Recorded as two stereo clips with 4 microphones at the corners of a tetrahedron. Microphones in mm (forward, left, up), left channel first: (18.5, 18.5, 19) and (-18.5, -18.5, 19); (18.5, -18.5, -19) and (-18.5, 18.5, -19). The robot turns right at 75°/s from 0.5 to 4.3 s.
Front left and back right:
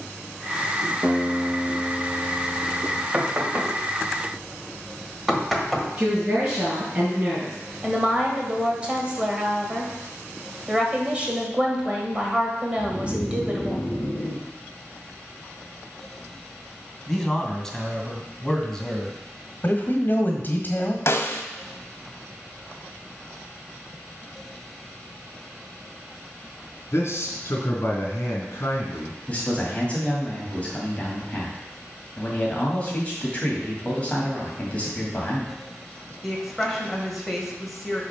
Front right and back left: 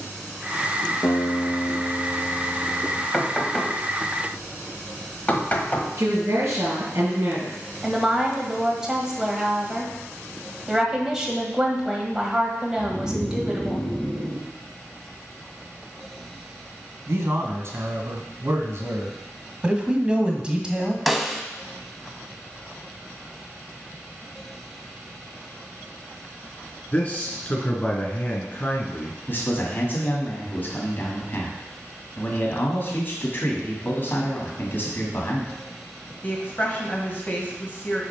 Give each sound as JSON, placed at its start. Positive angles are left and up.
{"t": 1.0, "sound": "a guitar", "azimuth_deg": -60, "distance_m": 2.5}
{"t": 3.1, "sound": "knocking", "azimuth_deg": -130, "distance_m": 1.3}
{"t": 6.0, "sound": "a woman speaking", "azimuth_deg": 155, "distance_m": 4.5}
{"t": 7.8, "sound": "a woman speaking", "azimuth_deg": -165, "distance_m": 1.6}
{"t": 12.8, "sound": "snoring", "azimuth_deg": 15, "distance_m": 0.8}
{"t": 17.1, "sound": "a man speaking", "azimuth_deg": 130, "distance_m": 2.0}
{"t": 19.6, "sound": "a man speaking", "azimuth_deg": 70, "distance_m": 1.4}
{"t": 21.1, "sound": "a snare drum", "azimuth_deg": 45, "distance_m": 0.7}
{"t": 26.9, "sound": "a man speaking", "azimuth_deg": 15, "distance_m": 2.5}
{"t": 29.3, "sound": "a man speaking", "azimuth_deg": -10, "distance_m": 2.0}
{"t": 36.2, "sound": "a woman speaking", "azimuth_deg": -45, "distance_m": 1.6}